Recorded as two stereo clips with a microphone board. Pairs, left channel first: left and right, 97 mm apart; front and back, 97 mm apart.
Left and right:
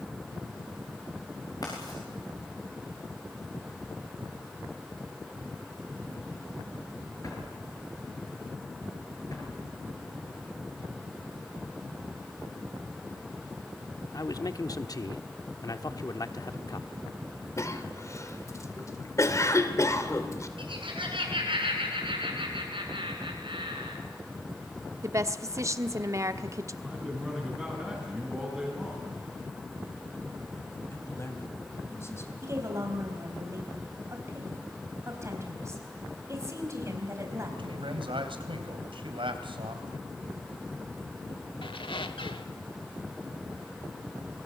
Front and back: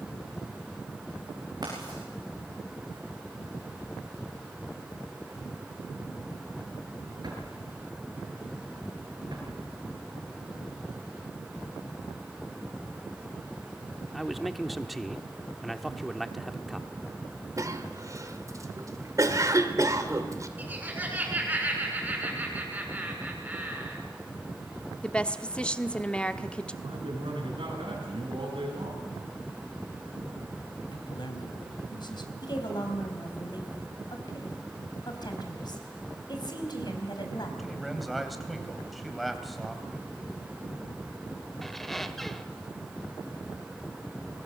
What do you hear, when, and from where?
1.6 s writing: 135° left, 9.5 m
7.2 s a drawer: 140° left, 6 m
14.1 s a man speaking: 90° left, 1.0 m
17.6 s a cough: 135° left, 2.5 m
20.6 s laughter: 105° right, 6.5 m
25.0 s a woman speaking: 70° right, 0.9 m
26.8 s a man speaking: 170° left, 5.5 m
30.9 s a man speaking: 30° left, 3 m
32.4 s a woman speaking: 35° right, 4 m
37.6 s a man speaking: 90° right, 3 m
41.6 s a squeak: 85° left, 1.1 m